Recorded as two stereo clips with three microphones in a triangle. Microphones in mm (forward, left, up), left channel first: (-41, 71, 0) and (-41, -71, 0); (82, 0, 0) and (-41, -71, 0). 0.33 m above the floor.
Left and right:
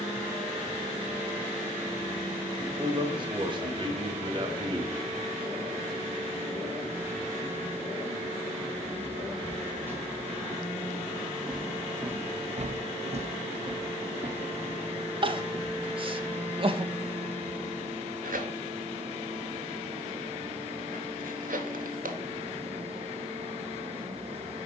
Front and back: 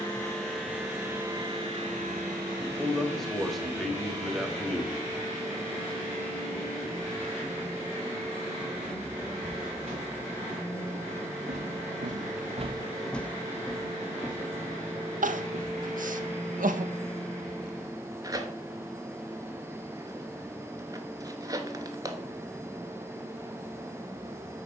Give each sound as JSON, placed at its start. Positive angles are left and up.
{"t": 2.6, "sound": "a man speaking", "azimuth_deg": -60, "distance_m": 1.4}
{"t": 9.3, "sound": "footsteps", "azimuth_deg": 165, "distance_m": 4.0}
{"t": 15.2, "sound": "crying", "azimuth_deg": -140, "distance_m": 0.6}
{"t": 18.2, "sound": "tearing paper", "azimuth_deg": -85, "distance_m": 0.8}